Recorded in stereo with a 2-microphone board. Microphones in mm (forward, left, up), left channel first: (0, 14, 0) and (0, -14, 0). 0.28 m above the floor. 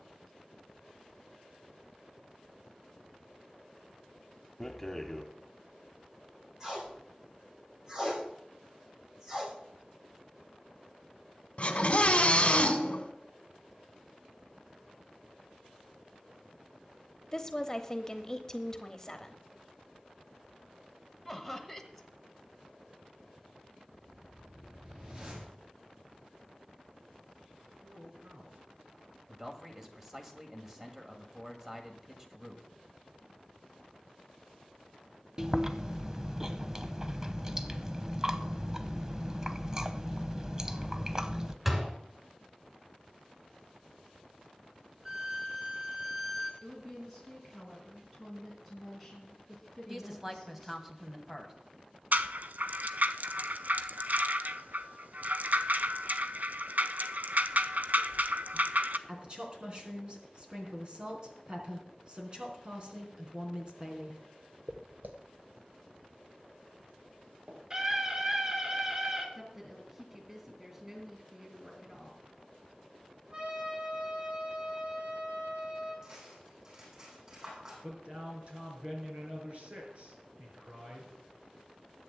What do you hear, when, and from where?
4.6 s a rattle: 5° left (ahead or behind), 1.1 m
6.6 s tape being pulled: 20° right (ahead or behind), 5 m
11.6 s a scream: 40° left (ahead or behind), 1.9 m
17.3 s a woman speaking: 20° left (ahead or behind), 1.1 m
21.2 s laughter: centre (ahead or behind), 1.3 m
23.9 s a whoosh: 40° right (ahead or behind), 5 m
27.8 s a man speaking: 65° right (ahead or behind), 3 m
29.3 s a man speaking: 15° right (ahead or behind), 1.7 m
35.4 s chewing: 25° right (ahead or behind), 0.8 m
41.6 s a door slam: 10° right (ahead or behind), 2 m
45.0 s a violin: 10° right (ahead or behind), 1.2 m
46.6 s a woman speaking: 5° right (ahead or behind), 3 m
49.9 s a woman speaking: 10° right (ahead or behind), 1.8 m
52.1 s a rattle: 80° right, 0.6 m
59.1 s a woman speaking: 35° right (ahead or behind), 3.5 m
64.7 s footsteps: 70° right (ahead or behind), 1.3 m; by 67.6 s 60° right (ahead or behind), 4.5 m
67.7 s a scream: 30° right (ahead or behind), 4 m
69.3 s a woman speaking: 15° right (ahead or behind), 3.5 m
73.3 s a trumpet: 40° right (ahead or behind), 8.5 m
76.0 s cutlery clinking: 25° right (ahead or behind), 8.5 m
77.8 s a man speaking: 45° right (ahead or behind), 4.5 m